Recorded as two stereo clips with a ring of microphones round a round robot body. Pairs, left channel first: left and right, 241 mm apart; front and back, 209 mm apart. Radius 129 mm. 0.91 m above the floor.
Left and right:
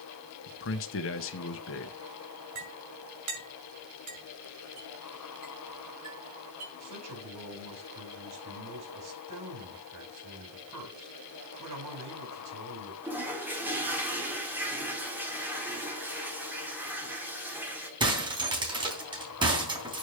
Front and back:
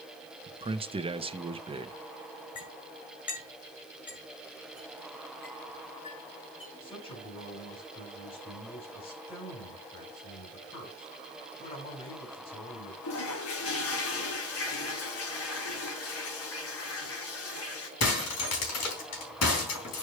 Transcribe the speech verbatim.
The prince did as he was bid. Such a blow was used for most astounding effects in the curse, but I'm unable to tell you what.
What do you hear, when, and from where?
0.5 s a man speaking: 115° left, 1.2 m
2.5 s a clink: 70° right, 7 m
6.8 s a man speaking: 70° right, 5.5 m
13.0 s a toilet flushing: 5° right, 2.5 m
18.0 s breaking glass: 20° right, 3.5 m